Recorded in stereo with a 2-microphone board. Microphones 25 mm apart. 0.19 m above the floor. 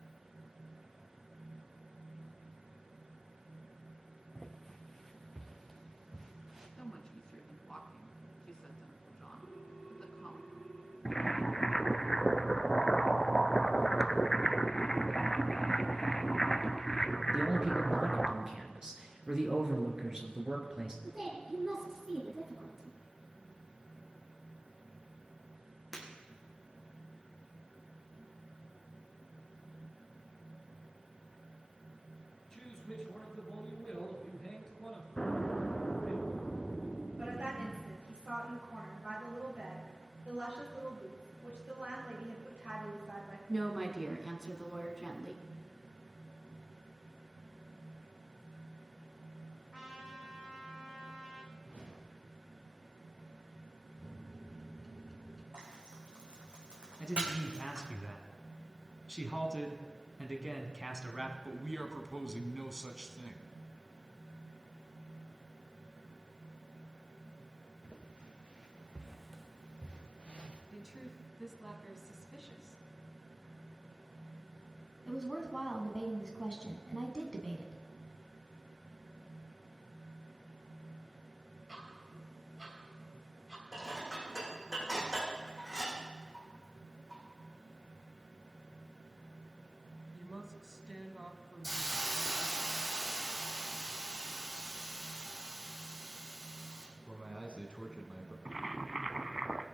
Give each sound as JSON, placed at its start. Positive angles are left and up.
{"t": 4.3, "sound": "footsteps", "side_deg": 15, "distance_m": 1.2}
{"t": 6.8, "sound": "a woman speaking", "side_deg": 30, "distance_m": 1.9}
{"t": 9.4, "sound": "a ringtone", "side_deg": 35, "distance_m": 2.5}
{"t": 11.1, "sound": "boiling", "side_deg": 15, "distance_m": 0.7}
{"t": 17.3, "sound": "a man speaking", "side_deg": -30, "distance_m": 2.5}
{"t": 21.0, "sound": "a woman speaking", "side_deg": -10, "distance_m": 2.5}
{"t": 25.9, "sound": "breaking glass", "side_deg": 0, "distance_m": 3.0}
{"t": 32.5, "sound": "a man speaking", "side_deg": 20, "distance_m": 3.5}
{"t": 35.2, "sound": "an explosion", "side_deg": 30, "distance_m": 1.5}
{"t": 37.2, "sound": "a woman speaking", "side_deg": -65, "distance_m": 4.5}
{"t": 43.5, "sound": "a woman speaking", "side_deg": 15, "distance_m": 2.0}
{"t": 49.7, "sound": "a trumpet", "side_deg": -35, "distance_m": 2.0}
{"t": 51.5, "sound": "a whoosh", "side_deg": -75, "distance_m": 3.5}
{"t": 54.0, "sound": "a microwave", "side_deg": -10, "distance_m": 1.3}
{"t": 55.5, "sound": "frying", "side_deg": -75, "distance_m": 4.0}
{"t": 57.0, "sound": "a man speaking", "side_deg": 25, "distance_m": 1.4}
{"t": 61.4, "sound": "a man speaking", "side_deg": 15, "distance_m": 1.3}
{"t": 67.8, "sound": "footsteps", "side_deg": -65, "distance_m": 2.5}
{"t": 70.7, "sound": "a woman speaking", "side_deg": -15, "distance_m": 1.6}
{"t": 75.0, "sound": "a woman speaking", "side_deg": 30, "distance_m": 1.2}
{"t": 81.7, "sound": "ticking", "side_deg": 20, "distance_m": 3.0}
{"t": 83.7, "sound": "dishes clattering", "side_deg": -20, "distance_m": 6.5}
{"t": 90.1, "sound": "a woman speaking", "side_deg": 20, "distance_m": 1.0}
{"t": 91.6, "sound": "a hiss", "side_deg": -10, "distance_m": 2.5}
{"t": 97.0, "sound": "a man speaking", "side_deg": -40, "distance_m": 1.4}
{"t": 98.5, "sound": "boiling", "side_deg": -30, "distance_m": 0.6}